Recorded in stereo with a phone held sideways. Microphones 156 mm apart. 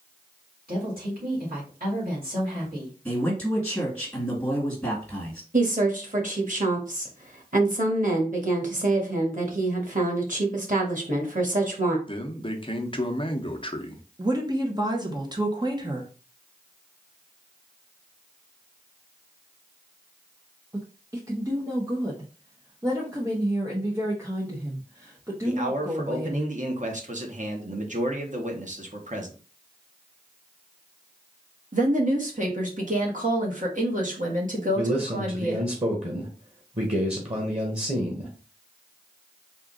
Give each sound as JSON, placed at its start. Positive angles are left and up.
{"t": 0.7, "sound": "a woman speaking", "side_deg": -70, "distance_m": 2.0}
{"t": 3.0, "sound": "a man speaking", "side_deg": 5, "distance_m": 1.9}
{"t": 5.5, "sound": "a woman speaking", "side_deg": -55, "distance_m": 1.2}
{"t": 12.1, "sound": "a man speaking", "side_deg": 35, "distance_m": 0.7}
{"t": 14.2, "sound": "a woman speaking", "side_deg": -25, "distance_m": 0.9}
{"t": 20.7, "sound": "a woman speaking", "side_deg": -20, "distance_m": 0.7}
{"t": 25.4, "sound": "a man speaking", "side_deg": -50, "distance_m": 1.0}
{"t": 31.7, "sound": "a woman speaking", "side_deg": -55, "distance_m": 1.3}
{"t": 34.8, "sound": "a man speaking", "side_deg": -45, "distance_m": 0.9}